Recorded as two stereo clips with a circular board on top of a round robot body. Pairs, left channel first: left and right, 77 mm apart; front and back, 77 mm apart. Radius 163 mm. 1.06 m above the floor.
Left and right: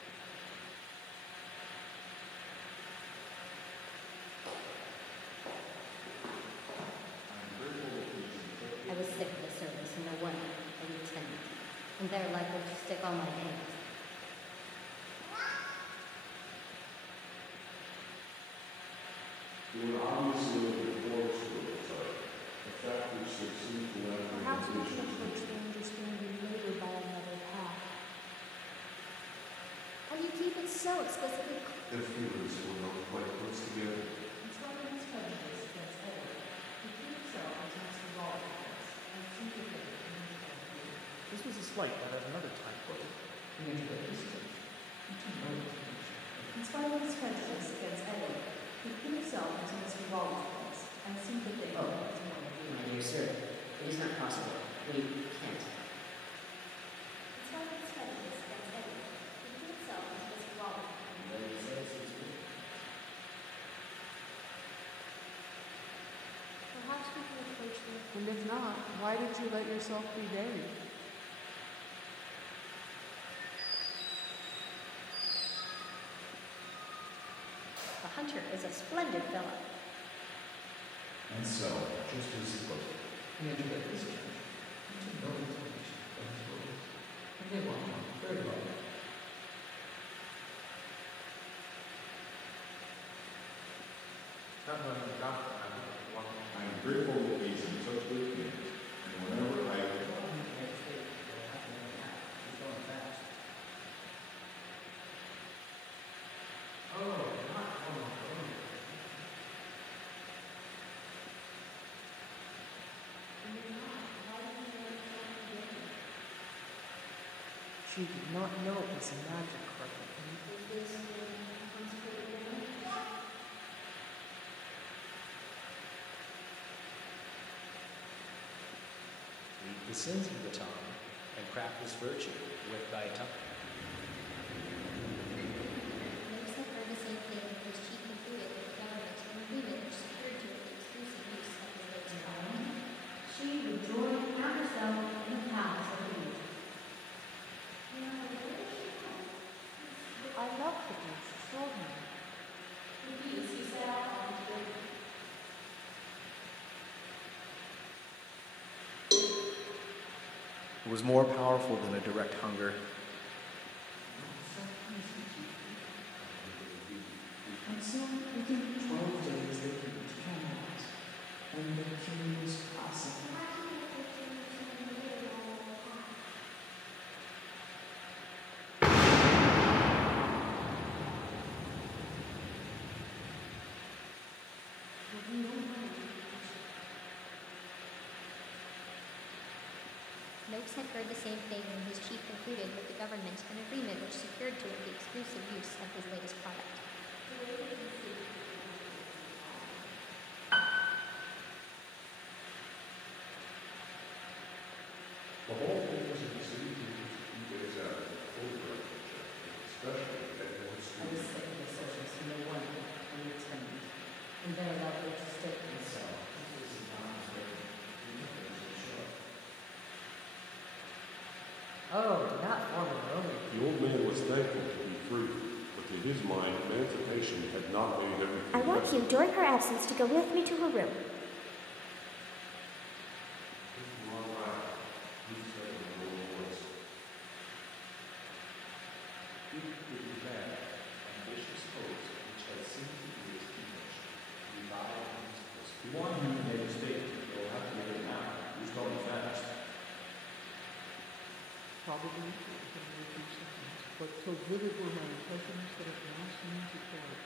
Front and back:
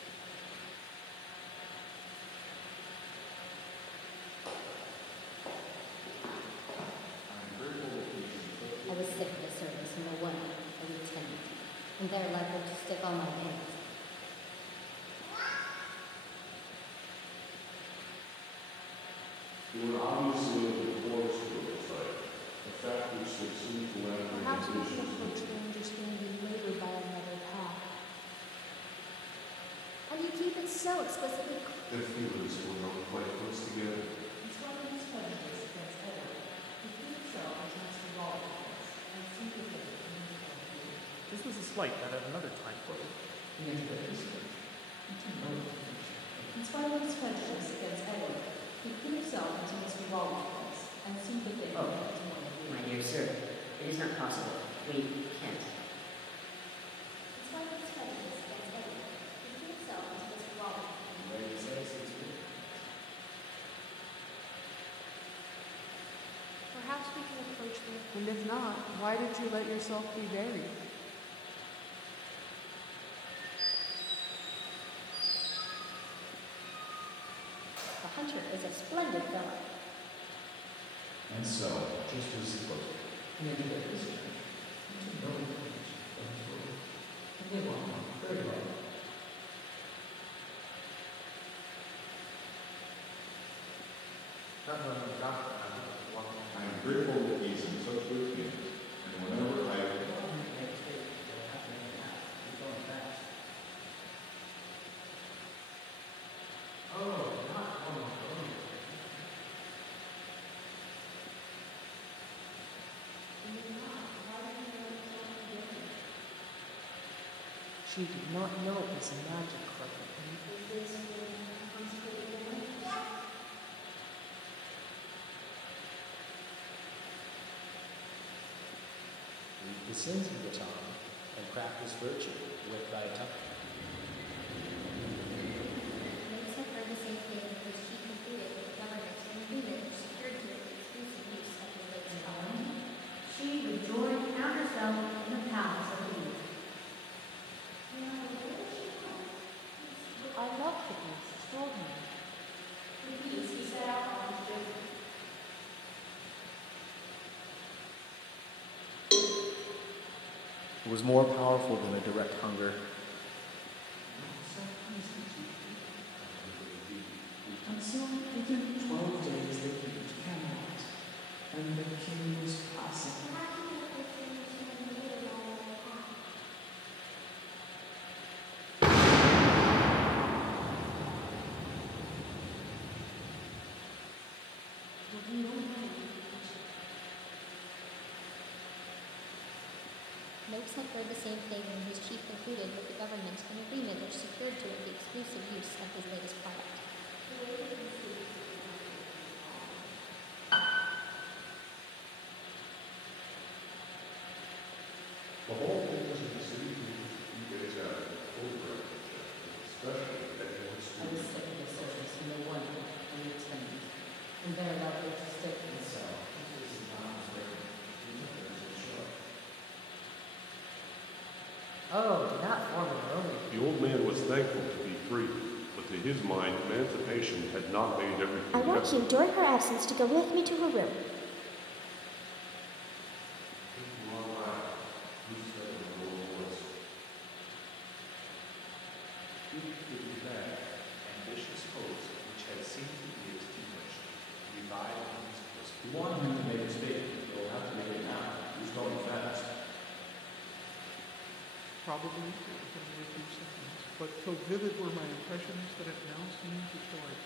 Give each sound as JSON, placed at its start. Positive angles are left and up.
{"t": 4.5, "sound": "footsteps", "azimuth_deg": -85, "distance_m": 2.5}
{"t": 7.3, "sound": "a man speaking", "azimuth_deg": -50, "distance_m": 1.8}
{"t": 8.9, "sound": "a woman speaking", "azimuth_deg": -10, "distance_m": 1.3}
{"t": 15.2, "sound": "a cat meowing", "azimuth_deg": -5, "distance_m": 2.0}
{"t": 19.7, "sound": "a man speaking", "azimuth_deg": -100, "distance_m": 2.0}
{"t": 24.3, "sound": "a woman speaking", "azimuth_deg": -35, "distance_m": 1.2}
{"t": 30.1, "sound": "a woman speaking", "azimuth_deg": 45, "distance_m": 1.0}
{"t": 31.9, "sound": "a man speaking", "azimuth_deg": -40, "distance_m": 3.0}
{"t": 34.4, "sound": "a woman speaking", "azimuth_deg": -160, "distance_m": 4.0}
{"t": 41.3, "sound": "a man speaking", "azimuth_deg": -120, "distance_m": 0.7}
{"t": 42.9, "sound": "a man speaking", "azimuth_deg": 135, "distance_m": 2.5}
{"t": 46.5, "sound": "a woman speaking", "azimuth_deg": -35, "distance_m": 1.7}
{"t": 51.7, "sound": "a man speaking", "azimuth_deg": -110, "distance_m": 2.5}
{"t": 57.4, "sound": "a woman speaking", "azimuth_deg": 20, "distance_m": 2.5}
{"t": 61.1, "sound": "a man speaking", "azimuth_deg": -85, "distance_m": 3.5}
{"t": 66.7, "sound": "a woman speaking", "azimuth_deg": 90, "distance_m": 0.8}
{"t": 68.1, "sound": "a woman speaking", "azimuth_deg": -45, "distance_m": 0.8}
{"t": 73.3, "sound": "a squeak", "azimuth_deg": -65, "distance_m": 3.0}
{"t": 78.0, "sound": "a woman speaking", "azimuth_deg": -170, "distance_m": 1.2}
{"t": 81.3, "sound": "a man speaking", "azimuth_deg": -150, "distance_m": 3.5}
{"t": 82.7, "sound": "a man speaking", "azimuth_deg": -10, "distance_m": 2.5}
{"t": 94.7, "sound": "a man speaking", "azimuth_deg": 25, "distance_m": 2.0}
{"t": 96.5, "sound": "a man speaking", "azimuth_deg": 30, "distance_m": 2.0}
{"t": 100.0, "sound": "a man speaking", "azimuth_deg": 35, "distance_m": 2.5}
{"t": 106.9, "sound": "a man speaking", "azimuth_deg": -40, "distance_m": 4.0}
{"t": 113.4, "sound": "a woman speaking", "azimuth_deg": 150, "distance_m": 1.6}
{"t": 117.9, "sound": "a woman speaking", "azimuth_deg": -150, "distance_m": 0.9}
{"t": 120.5, "sound": "a woman speaking", "azimuth_deg": 55, "distance_m": 3.5}
{"t": 122.8, "sound": "a child speaking", "azimuth_deg": -90, "distance_m": 3.5}
{"t": 129.6, "sound": "a man speaking", "azimuth_deg": -175, "distance_m": 1.1}
{"t": 133.4, "sound": "a sliding door", "azimuth_deg": 170, "distance_m": 0.7}
{"t": 136.3, "sound": "a woman speaking", "azimuth_deg": 70, "distance_m": 1.8}
{"t": 142.1, "sound": "a woman speaking", "azimuth_deg": -115, "distance_m": 2.5}
{"t": 147.9, "sound": "a woman speaking", "azimuth_deg": 140, "distance_m": 5.0}
{"t": 150.4, "sound": "a woman speaking", "azimuth_deg": -150, "distance_m": 0.6}
{"t": 153.0, "sound": "a woman speaking", "azimuth_deg": -50, "distance_m": 3.0}
{"t": 159.1, "sound": "a cowbell", "azimuth_deg": -75, "distance_m": 1.1}
{"t": 160.8, "sound": "a man speaking", "azimuth_deg": 0, "distance_m": 0.6}
{"t": 164.1, "sound": "a man speaking", "azimuth_deg": 160, "distance_m": 2.5}
{"t": 167.7, "sound": "a woman speaking", "azimuth_deg": 60, "distance_m": 1.5}
{"t": 173.2, "sound": "a woman speaking", "azimuth_deg": -65, "distance_m": 3.0}
{"t": 178.8, "sound": "an explosion", "azimuth_deg": -165, "distance_m": 0.9}
{"t": 185.1, "sound": "a woman speaking", "azimuth_deg": -40, "distance_m": 1.7}
{"t": 190.5, "sound": "a woman speaking", "azimuth_deg": 170, "distance_m": 0.6}
{"t": 197.3, "sound": "a woman speaking", "azimuth_deg": 165, "distance_m": 3.0}
{"t": 200.5, "sound": "a piano", "azimuth_deg": -25, "distance_m": 0.8}
{"t": 205.5, "sound": "a man speaking", "azimuth_deg": -150, "distance_m": 3.5}
{"t": 211.0, "sound": "a woman speaking", "azimuth_deg": -140, "distance_m": 1.8}
{"t": 215.7, "sound": "a man speaking", "azimuth_deg": -135, "distance_m": 3.5}
{"t": 221.9, "sound": "a man speaking", "azimuth_deg": -135, "distance_m": 1.1}
{"t": 223.5, "sound": "a man speaking", "azimuth_deg": -105, "distance_m": 1.1}
{"t": 228.5, "sound": "a woman speaking", "azimuth_deg": -150, "distance_m": 0.7}
{"t": 233.6, "sound": "a man speaking", "azimuth_deg": -165, "distance_m": 4.5}
{"t": 239.5, "sound": "a man speaking", "azimuth_deg": -25, "distance_m": 1.3}
{"t": 241.1, "sound": "a man speaking", "azimuth_deg": -85, "distance_m": 2.0}
{"t": 245.8, "sound": "a man speaking", "azimuth_deg": 45, "distance_m": 2.0}
{"t": 251.9, "sound": "a man speaking", "azimuth_deg": -95, "distance_m": 0.7}